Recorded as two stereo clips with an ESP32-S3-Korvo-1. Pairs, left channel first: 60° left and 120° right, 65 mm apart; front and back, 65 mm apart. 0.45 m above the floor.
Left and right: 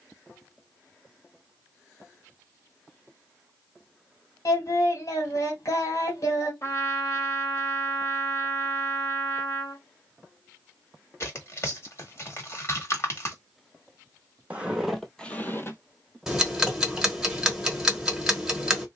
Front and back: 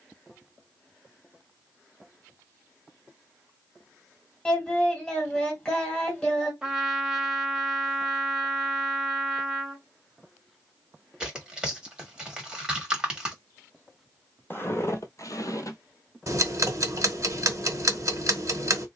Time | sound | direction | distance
4.5 | singing | 75° left | 2 m
6.6 | a trumpet | 100° left | 1.2 m
11.2 | tearing paper | 105° left | 1.3 m
14.5 | footsteps | 50° right | 0.9 m
16.3 | ticking | 160° left | 0.9 m